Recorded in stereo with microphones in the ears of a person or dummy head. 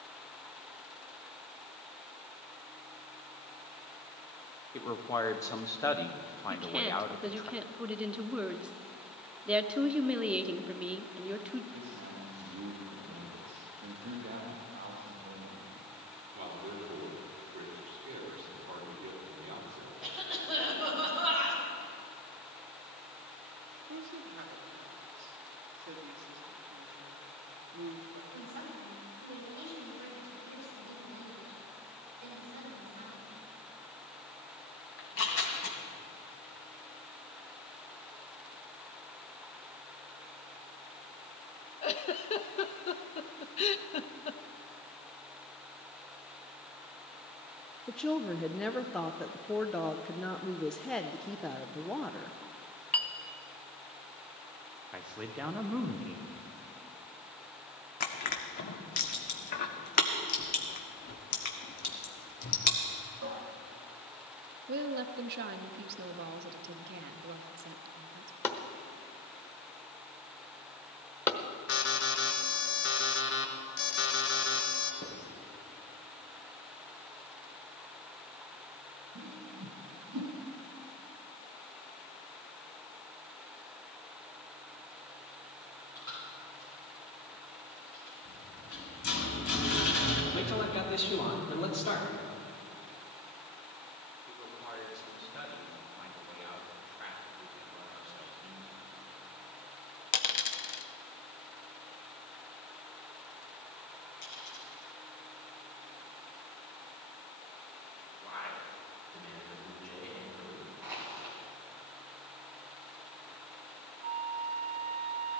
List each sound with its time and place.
4.7 s a man speaking: 15° left (ahead or behind), 0.9 m
6.5 s a woman speaking: centre (ahead or behind), 0.7 m
11.7 s a man speaking: 50° right (ahead or behind), 1.4 m
16.3 s a man speaking: 45° right (ahead or behind), 3.5 m
20.0 s a cough: 5° right (ahead or behind), 6 m
23.9 s a woman speaking: 55° right (ahead or behind), 1.9 m
28.3 s a woman speaking: 50° right (ahead or behind), 6.5 m
35.0 s tearing paper: 70° left (ahead or behind), 3 m
41.8 s a giggle: 40° left (ahead or behind), 0.6 m
47.9 s a woman speaking: 5° left (ahead or behind), 0.6 m
52.9 s a clink: 5° left (ahead or behind), 0.5 m
54.9 s a man speaking: 10° right (ahead or behind), 0.7 m
58.0 s crushing: 45° left (ahead or behind), 1.2 m
63.2 s a cupboard door: 70° right (ahead or behind), 5.5 m
64.7 s a woman speaking: 45° right (ahead or behind), 0.7 m
68.4 s chopping: 15° left (ahead or behind), 1.2 m
71.7 s an alarm: 55° left (ahead or behind), 1.4 m
75.0 s writing: 45° left (ahead or behind), 4.5 m
79.2 s a whoosh: 70° right (ahead or behind), 2.5 m
85.6 s chewing: 20° left (ahead or behind), 5.5 m
88.2 s a rattle: 75° left (ahead or behind), 4 m
90.3 s a man speaking: 30° left (ahead or behind), 3 m
94.3 s a man speaking: 5° right (ahead or behind), 3 m
100.1 s a dropped coin: 50° left (ahead or behind), 0.5 m
104.2 s a dropped coin: 50° left (ahead or behind), 4 m
108.2 s a man speaking: 5° left (ahead or behind), 3.5 m
110.8 s crushing: 15° right (ahead or behind), 3.5 m
114.0 s a flute: 45° right (ahead or behind), 1.3 m